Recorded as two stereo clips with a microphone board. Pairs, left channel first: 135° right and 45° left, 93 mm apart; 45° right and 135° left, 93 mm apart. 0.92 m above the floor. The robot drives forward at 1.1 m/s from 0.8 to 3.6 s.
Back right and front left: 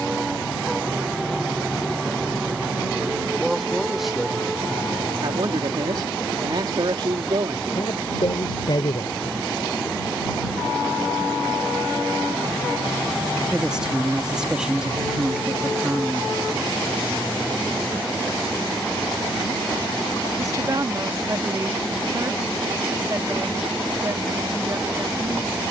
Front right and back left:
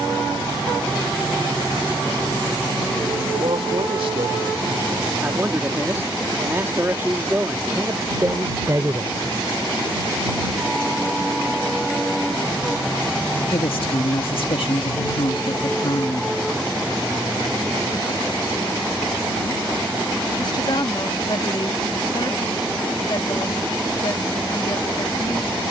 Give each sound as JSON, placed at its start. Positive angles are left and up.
{"t": 3.3, "sound": "a man speaking", "azimuth_deg": 130}
{"t": 5.2, "sound": "a man speaking", "azimuth_deg": 75}
{"t": 7.8, "sound": "a man speaking", "azimuth_deg": -165}
{"t": 13.5, "sound": "a woman speaking", "azimuth_deg": -35}
{"t": 20.4, "sound": "a woman speaking", "azimuth_deg": -5}